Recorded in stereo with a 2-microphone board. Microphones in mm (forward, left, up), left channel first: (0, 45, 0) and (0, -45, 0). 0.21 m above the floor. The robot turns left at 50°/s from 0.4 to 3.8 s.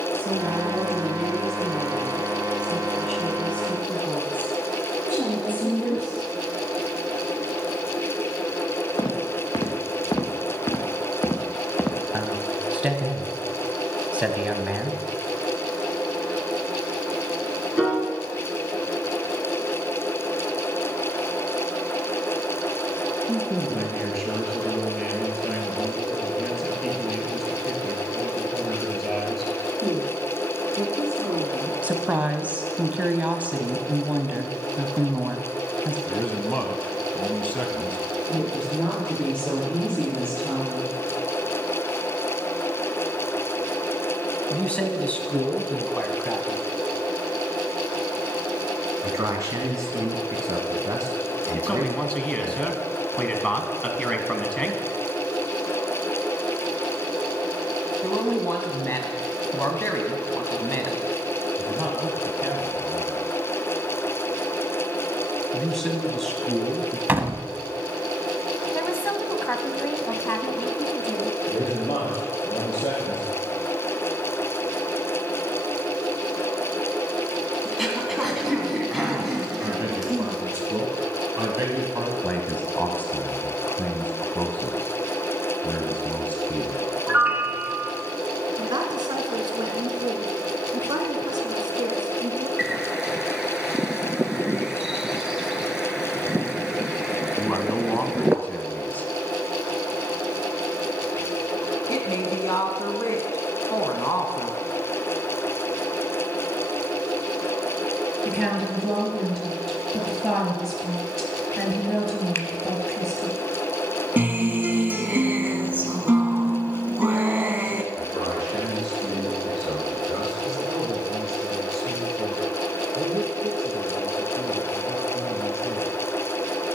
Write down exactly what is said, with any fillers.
"Step in," said the young man. Surprise and curiosity and wonder, nothing more. There isn't much, only seconds. It was not to be so easy this time. "You sent to the school to inquire Crappy." The dry shanty steam picks up the dust. It's only once a year, sir, pleaded Bob, appearing from the tank. There were only one man. The barbarian wanted man. It did not look the captain. You sent to the school? There was some little carpentry or cabinet making to do. There isn't much, only seconds. Our baby part like is oxen that clings closest where it is most needed. The battle ciphers were included, and finding customer spirits included. You are no longer detainees. It may be author rich, or an author. The candle was long winter, but the fire was bright. And he knelt on me without trusting. It's a long way. After our shanty steam picks up the dust, it's a little bit once that I've seen before. They look good to them as a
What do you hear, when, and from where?
0.2 s a woman speaking: 50° right, 1.2 m; by 6.0 s 140° left, 1.2 m
5.0 s a woman speaking: 25° left (ahead or behind), 3 m
9.0 s footsteps: 60° left (ahead or behind), 2 m; by 12.0 s 10° left (ahead or behind), 1.4 m
12.1 s a man speaking: 15° right (ahead or behind), 1.1 m
17.8 s a piano: centre (ahead or behind), 2.0 m
23.3 s a man speaking: centre (ahead or behind), 3 m
29.8 s a woman speaking: 40° right (ahead or behind), 2.5 m
31.8 s a woman speaking: 15° right (ahead or behind), 1.1 m
36.1 s a man speaking: 20° left (ahead or behind), 1.1 m
38.3 s a woman speaking: 10° left (ahead or behind), 5.5 m
44.5 s a man speaking: 15° left (ahead or behind), 1.2 m
49.0 s a man speaking: 40° right (ahead or behind), 1.5 m
51.5 s a man speaking: 15° left (ahead or behind), 1.3 m
58.0 s a man speaking: 30° left (ahead or behind), 1.6 m
61.6 s a man speaking: 10° right (ahead or behind), 1.6 m
65.5 s a man speaking: 5° left (ahead or behind), 1.1 m
67.1 s a door slam: 25° right (ahead or behind), 0.7 m
68.7 s a woman speaking: 25° left (ahead or behind), 1.1 m
71.5 s a man speaking: 40° left (ahead or behind), 5 m
77.7 s throat clearing: centre (ahead or behind), 1.8 m
79.6 s a man speaking: 25° right (ahead or behind), 1.7 m
82.2 s a man speaking: 20° left (ahead or behind), 1.1 m
87.1 s a piano: 20° right (ahead or behind), 1.3 m
88.6 s a woman speaking: 50° right (ahead or behind), 2.5 m
92.6 s a bird: 5° right (ahead or behind), 0.6 m
97.4 s a man speaking: 20° left (ahead or behind), 1.4 m
101.9 s a woman speaking: 35° left (ahead or behind), 1.8 m
108.2 s a woman speaking: 5° left (ahead or behind), 4 m
112.3 s a finger snap: 25° left (ahead or behind), 0.9 m
114.2 s a guitar: 20° right (ahead or behind), 0.8 m
117.9 s a man speaking: 80° left, 6.5 m
120.5 s a man speaking: 45° right (ahead or behind), 2.0 m